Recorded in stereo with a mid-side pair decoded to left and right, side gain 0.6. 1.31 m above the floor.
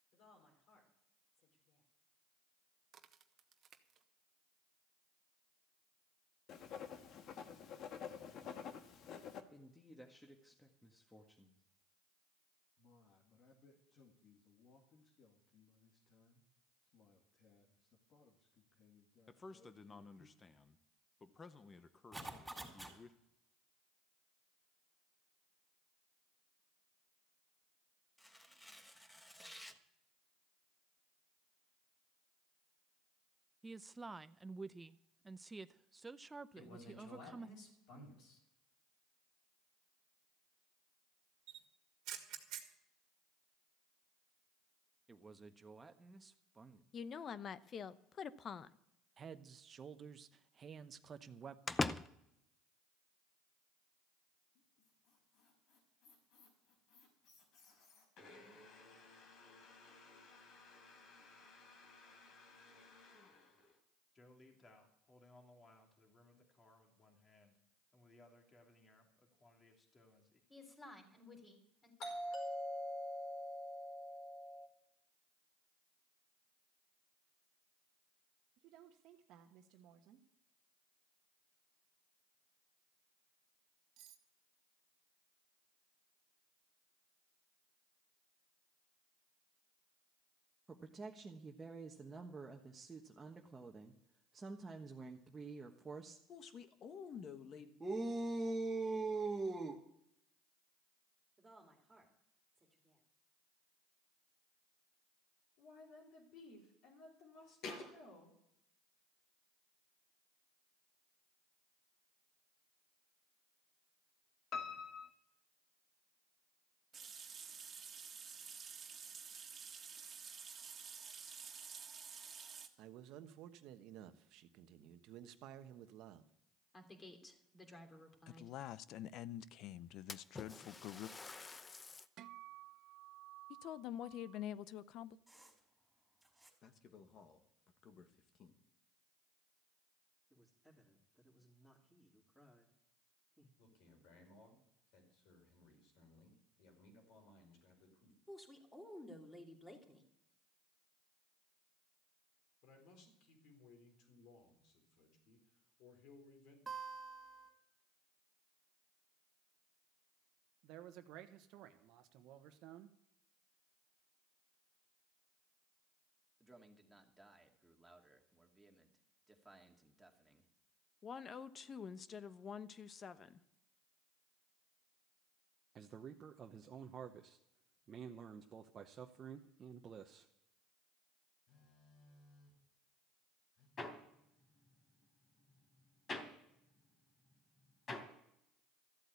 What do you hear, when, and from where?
0.1 s a woman speaking: 60° left, 4 m
2.9 s a crack: 45° right, 1.2 m
6.5 s writing: 55° left, 1.4 m
9.5 s a man speaking: 10° left, 1.8 m
12.8 s a man speaking: 55° left, 2.5 m
19.3 s a man speaking: 25° left, 1.0 m
22.1 s a zipper: 5° right, 4 m
28.2 s tearing paper: 5° left, 1.2 m
33.6 s a woman speaking: 15° right, 0.6 m
36.5 s a man speaking: 70° left, 5.5 m
41.5 s a camera shutter: 65° right, 1.9 m
45.1 s a man speaking: 20° right, 1.3 m
46.9 s a woman speaking: 40° left, 0.8 m
49.2 s a man speaking: 35° right, 0.9 m
51.7 s a door slam: 20° left, 0.6 m
54.5 s a squeak: 70° left, 5 m
58.2 s a blender: 65° left, 3 m
64.2 s a man speaking: 30° left, 3 m
70.5 s a woman speaking: 20° left, 4 m
72.0 s a doorbell: 55° left, 5 m
78.6 s a woman speaking: 65° right, 1.2 m
84.0 s cutlery clinking: 65° right, 1.7 m
90.7 s a woman speaking: 20° right, 1.4 m
96.3 s a woman speaking: 50° left, 1.7 m
97.8 s a shout: 15° right, 1.4 m
101.4 s a woman speaking: 15° right, 3 m
105.6 s a woman speaking: 70° left, 4 m
107.6 s a thud: 65° left, 4.5 m
114.5 s a piano: 55° left, 2 m
116.9 s a running tap: 35° right, 1.7 m
122.8 s a man speaking: 65° right, 1.1 m
126.7 s a woman speaking: 20° left, 3 m
128.3 s a man speaking: 60° left, 0.5 m
130.1 s a splash: 25° left, 0.7 m
132.2 s a guitar: 55° right, 0.8 m
133.5 s a woman speaking: 65° left, 0.6 m
135.3 s a squeak: 5° right, 4.5 m
136.6 s a man speaking: 50° left, 1.8 m
140.3 s a man speaking: 5° left, 3.5 m
143.6 s a man speaking: 70° left, 5.5 m
148.3 s a woman speaking: 10° left, 3 m
152.6 s a man speaking: 70° left, 4 m
156.7 s a guitar: 20° right, 2 m
160.6 s a man speaking: 70° right, 1.3 m
166.4 s a man speaking: 5° right, 2.5 m
171.0 s a woman speaking: 35° left, 1.0 m
175.8 s a man speaking: 40° right, 1.0 m
181.5 s a phone buzzing: 55° left, 4 m
183.8 s hammering: 35° left, 3 m